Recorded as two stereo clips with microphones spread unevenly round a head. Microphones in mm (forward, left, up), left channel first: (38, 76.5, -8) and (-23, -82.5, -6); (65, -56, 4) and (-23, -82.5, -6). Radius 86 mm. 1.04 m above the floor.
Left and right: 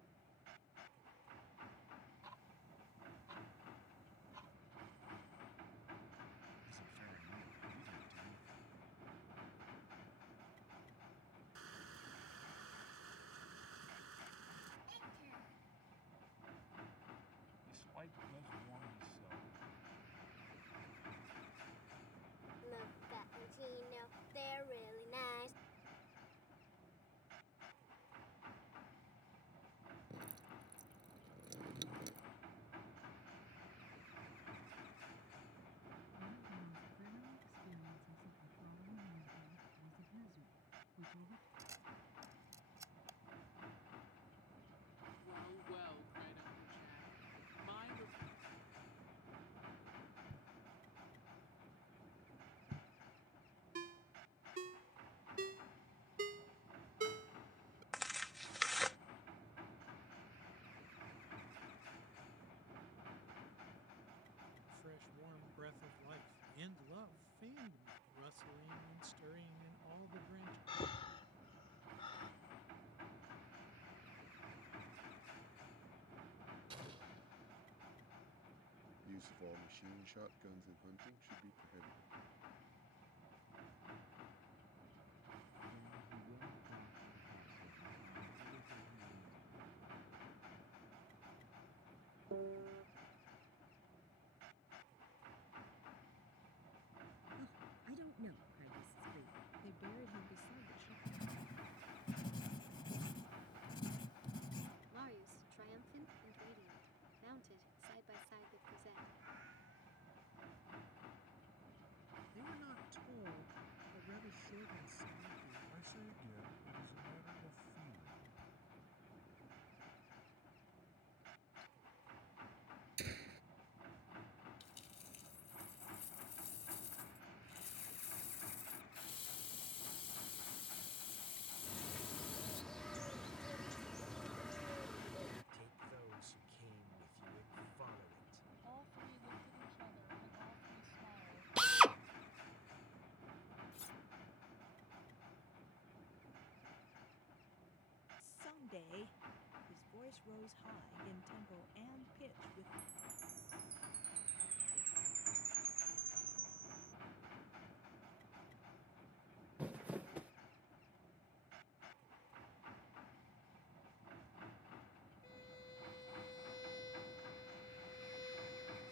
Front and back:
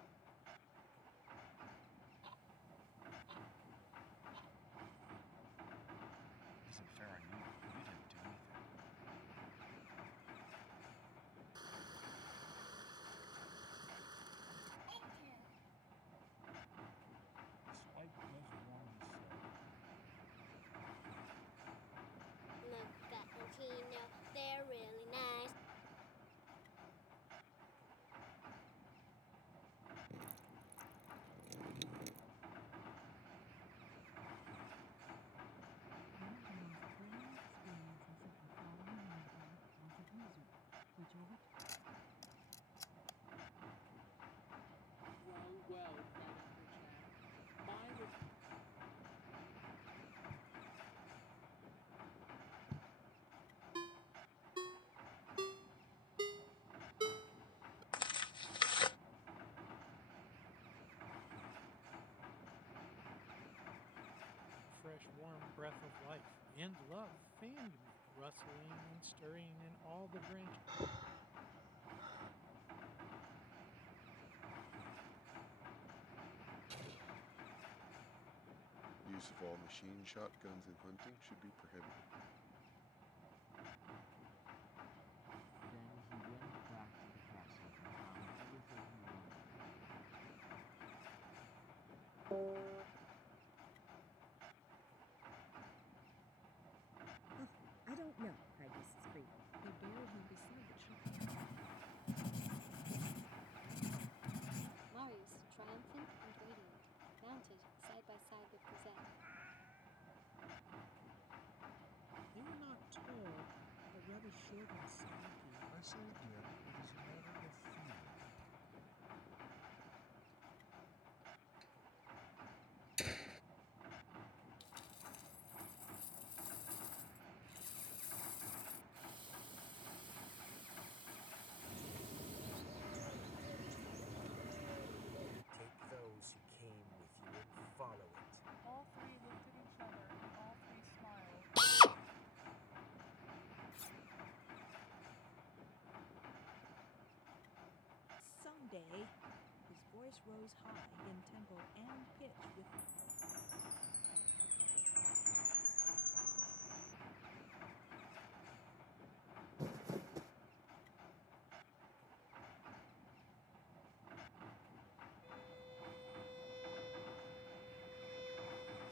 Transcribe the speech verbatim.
Isn't fair on you either, dude. This light does warm me so. Mochaccino, they're really nice. Well, mine was... Fresh, warm breath of life and love fanned me, rustling and stirring in all the branches. Use of all machine shotguns in hunting should be prohibited. Then he went back to the castle and found everything he wanted. Oh, I don't know, cried Missus Bree. They buried him beside the ship. Marius, triumphant and radiant, mounted side by side with Cosette. They were not tall, but rather short and stocky. I say again, it is a matter of feeling. Take those who came with you and follow it. All three looked at each other and all three smiled. Someday, his voice rose high in tempo and pitch with...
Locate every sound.
2.2 s ticking: 175° left
6.7 s a man speaking: 85° right
11.6 s crushing: 120° right
14.9 s a child speaking: 150° right
17.7 s a man speaking: 165° left
22.6 s singing: 5° right
30.1 s dripping: straight behind
36.2 s a woman speaking: 140° right
41.6 s a camera shutter: 35° right
45.2 s a woman speaking: 65° left
48.2 s a thud: 135° right
53.8 s a ringtone: 135° right
57.9 s tearing paper: 20° right
64.7 s a man speaking: 90° right
70.7 s breathing: 130° left
76.7 s an explosion: 175° right
79.0 s a man speaking: 70° right
85.7 s a man speaking: 70° right
92.3 s a piano: 105° right
97.4 s a woman speaking: 105° right
99.6 s a woman speaking: 15° left
101.0 s writing: 5° left
104.9 s a woman speaking: 145° right
109.2 s a cat meowing: 90° right
112.3 s a woman speaking: 150° right
115.7 s a man speaking: 35° right
118.4 s a door slam: 80° right
124.6 s a dropped coin: 20° left
128.9 s a running tap: 130° left
131.6 s a bird: 155° left
135.5 s a man speaking: 100° right
138.6 s a woman speaking: 45° right
141.6 s a drill: 25° right
143.7 s cutlery clinking: 15° left
148.2 s a woman speaking: 30° left
152.8 s a chime: 65° right
159.6 s crumpling: 170° left
165.2 s a violin: 140° left